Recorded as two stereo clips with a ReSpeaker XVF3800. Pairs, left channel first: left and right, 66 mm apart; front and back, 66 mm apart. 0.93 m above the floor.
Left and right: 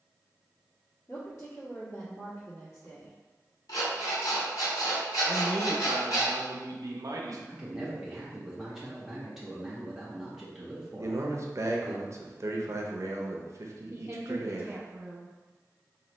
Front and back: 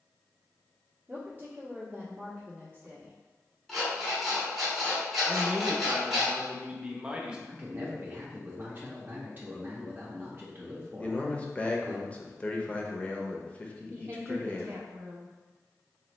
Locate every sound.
1.1 s a woman speaking: 125° left, 1.4 m
3.7 s an alarm clock: 85° left, 1.6 m
5.3 s a man speaking: 105° right, 0.8 m
7.5 s a man speaking: straight behind, 0.8 m
11.0 s a man speaking: 65° right, 0.7 m
13.9 s a woman speaking: 145° right, 0.5 m